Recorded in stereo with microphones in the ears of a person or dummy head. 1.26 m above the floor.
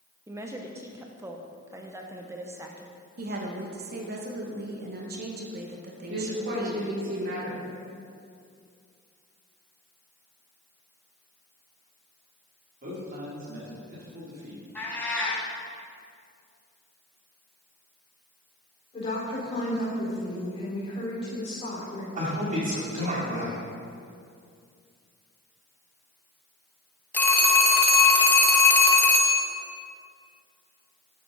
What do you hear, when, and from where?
0.3 s a woman speaking: 15° right (ahead or behind), 0.8 m
3.2 s a woman speaking: 55° right (ahead or behind), 1.5 m
6.1 s a woman speaking: 80° right, 4 m
12.8 s a man speaking: 50° right (ahead or behind), 3 m
14.8 s a cat meowing: 10° left (ahead or behind), 2.5 m
18.9 s a woman speaking: 35° left (ahead or behind), 4 m
22.2 s a man speaking: 45° right (ahead or behind), 3 m
27.1 s a phone ringing: 15° left (ahead or behind), 1.0 m